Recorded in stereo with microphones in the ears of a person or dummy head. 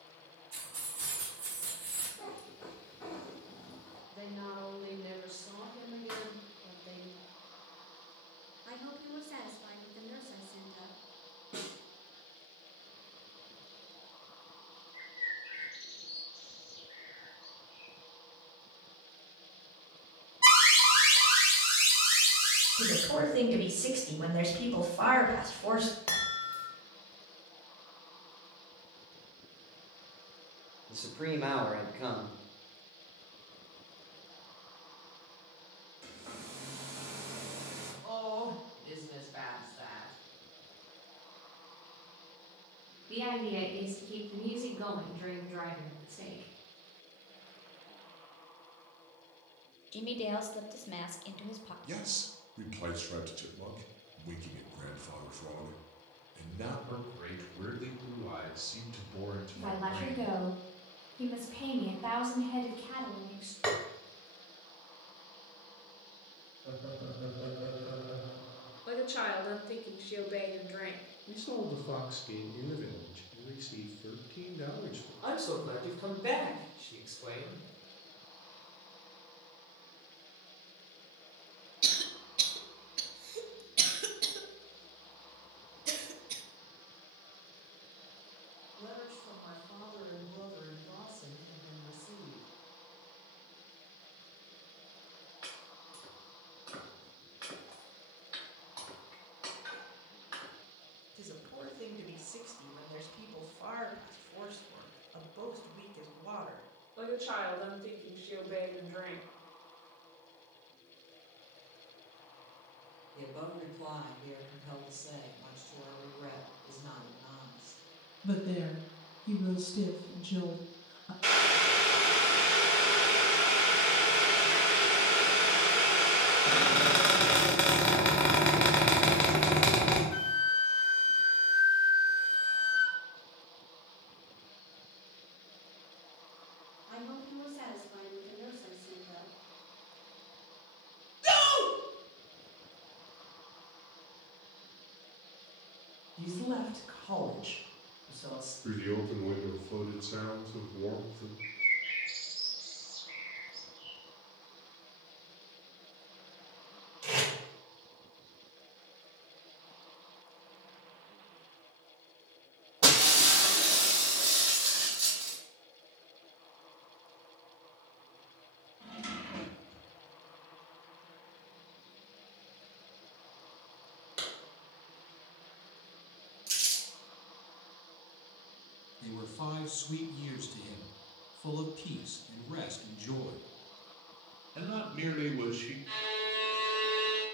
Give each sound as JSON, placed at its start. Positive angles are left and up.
{"t": 0.5, "sound": "keys jangling", "side_deg": -75, "distance_m": 2.0}
{"t": 2.2, "sound": "a cat meowing", "side_deg": 10, "distance_m": 0.6}
{"t": 4.1, "sound": "a woman speaking", "side_deg": -15, "distance_m": 1.1}
{"t": 6.1, "sound": "a pop", "side_deg": -10, "distance_m": 0.8}
{"t": 8.7, "sound": "a woman speaking", "side_deg": -50, "distance_m": 0.8}
{"t": 11.5, "sound": "a snare drum", "side_deg": -40, "distance_m": 1.2}
{"t": 14.9, "sound": "a bird", "side_deg": 25, "distance_m": 0.6}
{"t": 20.4, "sound": "an alarm", "side_deg": -20, "distance_m": 1.0}
{"t": 22.8, "sound": "a woman speaking", "side_deg": -75, "distance_m": 1.8}
{"t": 26.1, "sound": "a chime", "side_deg": 10, "distance_m": 0.6}
{"t": 30.9, "sound": "a man speaking", "side_deg": -10, "distance_m": 0.8}
{"t": 36.0, "sound": "a hair dryer", "side_deg": -20, "distance_m": 0.6}
{"t": 38.0, "sound": "a woman speaking", "side_deg": -30, "distance_m": 1.9}
{"t": 43.1, "sound": "a woman speaking", "side_deg": -10, "distance_m": 1.0}
{"t": 49.9, "sound": "a woman speaking", "side_deg": 35, "distance_m": 0.5}
{"t": 51.8, "sound": "a man speaking", "side_deg": -45, "distance_m": 0.8}
{"t": 56.9, "sound": "a man speaking", "side_deg": -50, "distance_m": 1.5}
{"t": 59.5, "sound": "a woman speaking", "side_deg": -30, "distance_m": 1.6}
{"t": 63.6, "sound": "tapping", "side_deg": 5, "distance_m": 1.0}
{"t": 66.6, "sound": "laughter", "side_deg": -70, "distance_m": 1.4}
{"t": 68.9, "sound": "a woman speaking", "side_deg": 45, "distance_m": 0.7}
{"t": 71.3, "sound": "a man speaking", "side_deg": 35, "distance_m": 0.6}
{"t": 75.2, "sound": "a man speaking", "side_deg": -20, "distance_m": 1.1}
{"t": 81.8, "sound": "a cough", "side_deg": -50, "distance_m": 0.7}
{"t": 88.8, "sound": "a woman speaking", "side_deg": -50, "distance_m": 1.6}
{"t": 95.4, "sound": "chopping", "side_deg": -20, "distance_m": 1.5}
{"t": 101.2, "sound": "a woman speaking", "side_deg": -85, "distance_m": 1.0}
{"t": 107.0, "sound": "a woman speaking", "side_deg": -70, "distance_m": 2.0}
{"t": 113.1, "sound": "a woman speaking", "side_deg": -75, "distance_m": 2.0}
{"t": 118.2, "sound": "a woman speaking", "side_deg": 60, "distance_m": 1.2}
{"t": 121.2, "sound": "boiling", "side_deg": -70, "distance_m": 2.5}
{"t": 126.5, "sound": "a squeak", "side_deg": 10, "distance_m": 0.6}
{"t": 130.1, "sound": "a flute", "side_deg": 75, "distance_m": 0.7}
{"t": 136.9, "sound": "a woman speaking", "side_deg": -45, "distance_m": 2.0}
{"t": 141.2, "sound": "a shout", "side_deg": 5, "distance_m": 0.9}
{"t": 146.2, "sound": "a woman speaking", "side_deg": -35, "distance_m": 1.9}
{"t": 148.6, "sound": "a man speaking", "side_deg": -65, "distance_m": 1.8}
{"t": 151.4, "sound": "a bird", "side_deg": -30, "distance_m": 1.3}
{"t": 157.0, "sound": "tape being pulled", "side_deg": -50, "distance_m": 2.0}
{"t": 162.8, "sound": "breaking glass", "side_deg": -35, "distance_m": 2.0}
{"t": 168.8, "sound": "a drawer", "side_deg": -25, "distance_m": 1.5}
{"t": 174.2, "sound": "a clap", "side_deg": -55, "distance_m": 1.6}
{"t": 176.5, "sound": "crumpling", "side_deg": -50, "distance_m": 1.8}
{"t": 179.0, "sound": "a man speaking", "side_deg": 80, "distance_m": 0.8}
{"t": 184.6, "sound": "a man speaking", "side_deg": -40, "distance_m": 0.8}
{"t": 185.9, "sound": "a violin", "side_deg": -70, "distance_m": 1.4}